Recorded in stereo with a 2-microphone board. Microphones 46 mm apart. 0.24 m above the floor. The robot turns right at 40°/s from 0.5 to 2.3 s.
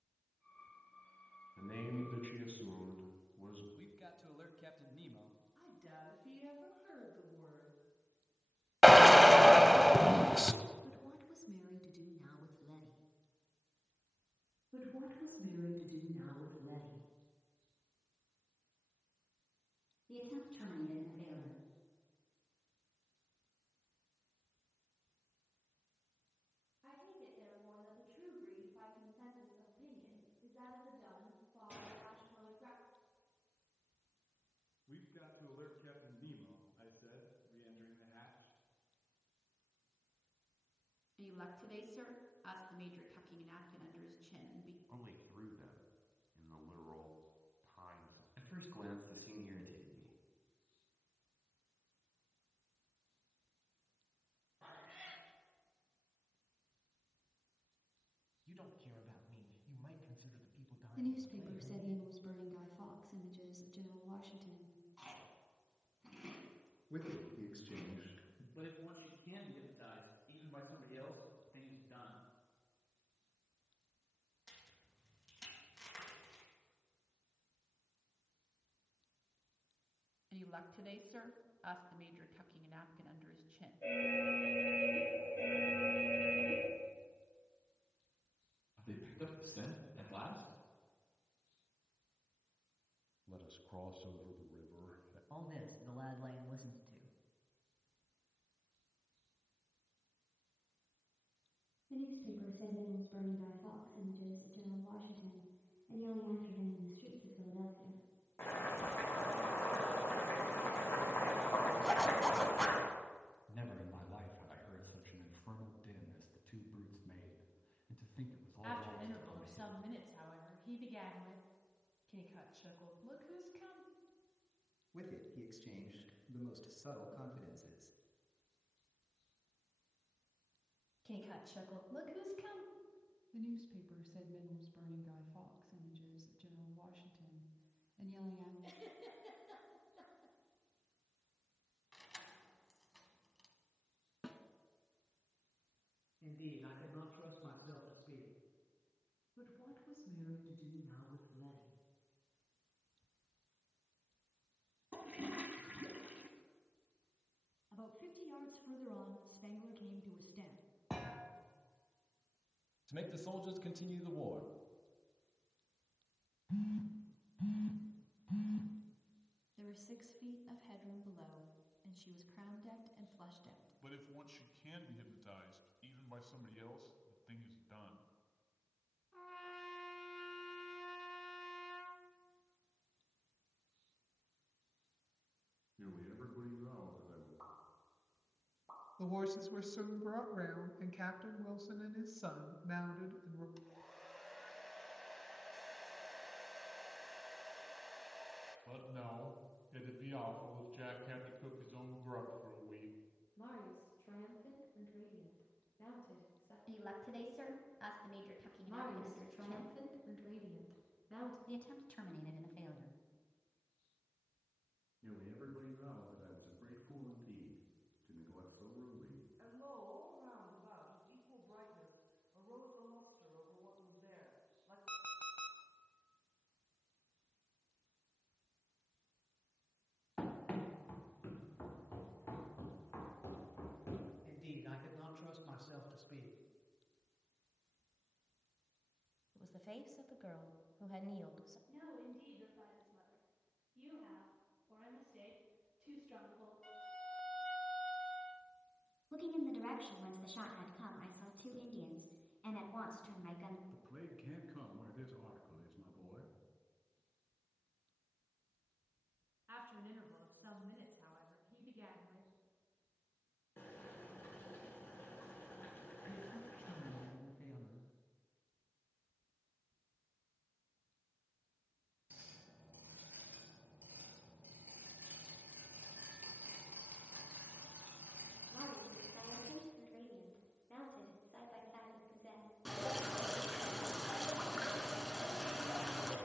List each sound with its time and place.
1.6 s a man speaking: 40° left (ahead or behind), 2.0 m; by 3.6 s 30° left (ahead or behind), 2.0 m
3.8 s a man speaking: centre (ahead or behind), 1.0 m
5.5 s a woman speaking: 10° left (ahead or behind), 4.5 m
8.8 s a drill: 10° right (ahead or behind), 0.6 m
10.8 s a woman speaking: 15° left (ahead or behind), 1.8 m
14.7 s a woman speaking: 60° right (ahead or behind), 5.5 m
20.1 s a woman speaking: 25° left (ahead or behind), 5.5 m
26.8 s a woman speaking: 25° right (ahead or behind), 5.5 m
31.7 s a gunshot: 25° right (ahead or behind), 3 m
34.9 s a man speaking: 65° left (ahead or behind), 3 m
41.2 s a woman speaking: 15° left (ahead or behind), 2.5 m
44.9 s a man speaking: 40° right (ahead or behind), 1.6 m
48.4 s a man speaking: 40° right (ahead or behind), 2.0 m
54.6 s a cat meowing: 25° right (ahead or behind), 6 m
58.5 s a man speaking: 25° right (ahead or behind), 1.7 m
61.0 s a woman speaking: 10° right (ahead or behind), 2.0 m
65.0 s chewing: 15° right (ahead or behind), 2.5 m
66.9 s a man speaking: 20° left (ahead or behind), 3 m
68.5 s a man speaking: 60° left (ahead or behind), 4 m
74.5 s a crack: 15° left (ahead or behind), 5.5 m
80.3 s a woman speaking: 25° right (ahead or behind), 1.0 m
83.8 s an alarm: 60° left (ahead or behind), 4.5 m
88.8 s a man speaking: 40° left (ahead or behind), 6 m
93.3 s a man speaking: 25° right (ahead or behind), 1.1 m
95.3 s a man speaking: 30° right (ahead or behind), 1.7 m
101.9 s a woman speaking: 40° left (ahead or behind), 2 m
108.4 s boiling: 80° left, 3.5 m
111.8 s a zipper: 10° left (ahead or behind), 1.4 m
113.5 s a man speaking: 35° left (ahead or behind), 1.8 m
118.6 s a woman speaking: 20° left (ahead or behind), 1.4 m
122.1 s a woman speaking: 10° right (ahead or behind), 1.2 m
124.9 s a man speaking: 10° right (ahead or behind), 1.9 m
131.1 s a woman speaking: 5° left (ahead or behind), 1.3 m
133.3 s a woman speaking: 20° right (ahead or behind), 1.3 m
138.6 s a giggle: 5° left (ahead or behind), 3.5 m
141.9 s keys jangling: 5° left (ahead or behind), 1.4 m
144.2 s a snare drum: 20° left (ahead or behind), 0.9 m
146.2 s a man speaking: 45° left (ahead or behind), 2.5 m
149.4 s a woman speaking: 60° left (ahead or behind), 2.5 m
154.9 s a toilet flushing: 35° right (ahead or behind), 1.1 m
157.7 s a woman speaking: 30° left (ahead or behind), 1.5 m
160.9 s a thud: 5° right (ahead or behind), 1.8 m
162.9 s a man speaking: 15° left (ahead or behind), 1.0 m
166.5 s a phone buzzing: 25° left (ahead or behind), 1.0 m
169.6 s a woman speaking: 20° right (ahead or behind), 1.5 m
173.8 s a man speaking: 10° left (ahead or behind), 1.0 m
179.1 s a trumpet: 10° left (ahead or behind), 1.0 m
185.8 s a man speaking: 30° right (ahead or behind), 3 m
187.4 s a pop: 30° right (ahead or behind), 3.5 m
189.0 s a woman speaking: 5° right (ahead or behind), 1.0 m
193.6 s a hair dryer: 5° left (ahead or behind), 1.0 m
198.7 s a man speaking: 30° right (ahead or behind), 1.9 m
203.4 s a woman speaking: 75° left (ahead or behind), 4.5 m
206.7 s a woman speaking: 5° right (ahead or behind), 1.3 m
208.7 s a woman speaking: 10° right (ahead or behind), 3 m
211.5 s a woman speaking: 35° left (ahead or behind), 1.4 m
215.0 s a man speaking: 50° right (ahead or behind), 3.5 m
219.4 s a woman speaking: 70° right (ahead or behind), 4 m
224.9 s an alarm clock: 25° left (ahead or behind), 0.8 m
230.2 s running footsteps: 25° left (ahead or behind), 2.5 m; by 234.1 s 90° left, 5 m
234.2 s a man speaking: 5° left (ahead or behind), 1.6 m
239.3 s a woman speaking: 5° left (ahead or behind), 1.0 m
241.7 s a woman speaking: 25° right (ahead or behind), 4.5 m
246.6 s a violin: 20° left (ahead or behind), 0.6 m
249.1 s a woman speaking: 30° left (ahead or behind), 2 m
253.7 s a man speaking: 10° right (ahead or behind), 2.5 m
259.5 s a woman speaking: 60° right (ahead or behind), 2.5 m
263.6 s boiling: 60° left (ahead or behind), 3.5 m
266.1 s a woman speaking: 50° left (ahead or behind), 1.4 m
272.1 s a clink: 45° right (ahead or behind), 4 m
278.5 s a woman speaking: 30° left (ahead or behind), 5.5 m
282.6 s dripping: 15° right (ahead or behind), 2 m